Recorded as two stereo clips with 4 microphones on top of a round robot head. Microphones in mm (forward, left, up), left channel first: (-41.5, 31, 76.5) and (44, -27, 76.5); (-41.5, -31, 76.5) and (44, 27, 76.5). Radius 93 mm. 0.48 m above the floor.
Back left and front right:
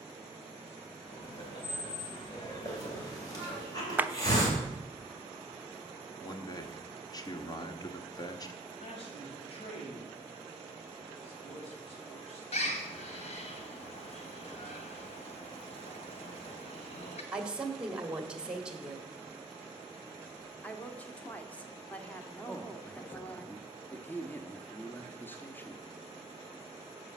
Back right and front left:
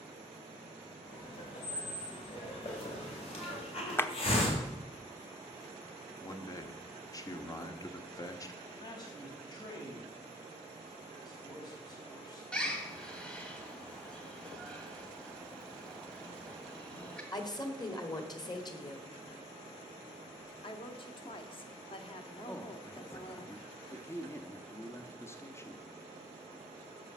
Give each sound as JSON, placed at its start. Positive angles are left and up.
{"t": 1.1, "sound": "laughter", "azimuth_deg": -175, "distance_m": 4.0}
{"t": 2.6, "sound": "a hiss", "azimuth_deg": -160, "distance_m": 3.5}
{"t": 4.0, "sound": "a clap", "azimuth_deg": -95, "distance_m": 0.7}
{"t": 6.2, "sound": "a man speaking", "azimuth_deg": 175, "distance_m": 1.4}
{"t": 8.7, "sound": "a man speaking", "azimuth_deg": 165, "distance_m": 4.0}
{"t": 12.5, "sound": "a bird", "azimuth_deg": 135, "distance_m": 1.6}
{"t": 17.3, "sound": "a woman speaking", "azimuth_deg": -110, "distance_m": 1.6}
{"t": 20.6, "sound": "a woman speaking", "azimuth_deg": -140, "distance_m": 1.3}
{"t": 22.4, "sound": "a man speaking", "azimuth_deg": -170, "distance_m": 0.9}